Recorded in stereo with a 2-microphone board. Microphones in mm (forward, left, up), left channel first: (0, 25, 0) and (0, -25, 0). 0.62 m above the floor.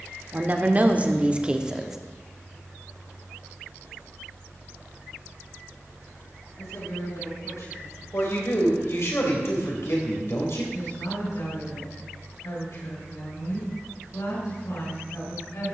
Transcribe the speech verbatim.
One never knows in these cases. That's a really great question. Well, you do, you surely do forgive me, don't you? There's not a doubt of it. I returned willingly, glad to find that with every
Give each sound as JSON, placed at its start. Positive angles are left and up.
{"t": 0.3, "sound": "a woman speaking", "side_deg": -40, "distance_m": 1.6}
{"t": 6.6, "sound": "a woman speaking", "side_deg": 85, "distance_m": 5.5}
{"t": 8.1, "sound": "a man speaking", "side_deg": 60, "distance_m": 3.0}
{"t": 10.7, "sound": "a woman speaking", "side_deg": 80, "distance_m": 6.0}